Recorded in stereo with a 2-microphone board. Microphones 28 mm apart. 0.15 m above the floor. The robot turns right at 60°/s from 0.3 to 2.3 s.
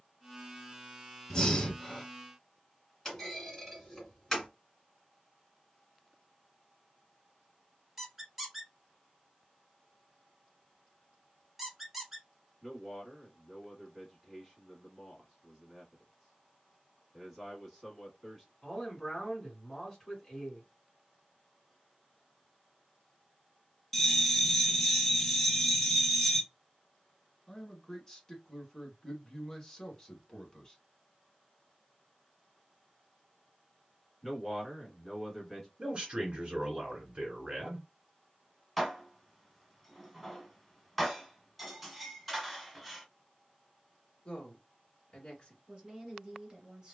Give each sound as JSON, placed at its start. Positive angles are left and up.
{"t": 1.3, "sound": "breathing", "side_deg": 25, "distance_m": 1.1}
{"t": 3.0, "sound": "a clunk", "side_deg": 10, "distance_m": 2.0}
{"t": 8.0, "sound": "a squeak", "side_deg": -5, "distance_m": 1.0}
{"t": 12.6, "sound": "a man speaking", "side_deg": -5, "distance_m": 1.2}
{"t": 18.6, "sound": "a man speaking", "side_deg": 10, "distance_m": 2.0}
{"t": 23.9, "sound": "a bell", "side_deg": 10, "distance_m": 1.0}
{"t": 27.5, "sound": "a man speaking", "side_deg": 20, "distance_m": 1.1}
{"t": 34.2, "sound": "a man speaking", "side_deg": 0, "distance_m": 1.6}
{"t": 35.8, "sound": "a man speaking", "side_deg": -35, "distance_m": 1.7}
{"t": 38.8, "sound": "dishes clattering", "side_deg": 0, "distance_m": 1.1}
{"t": 44.2, "sound": "a woman speaking", "side_deg": 35, "distance_m": 1.5}
{"t": 45.7, "sound": "a woman speaking", "side_deg": -30, "distance_m": 1.5}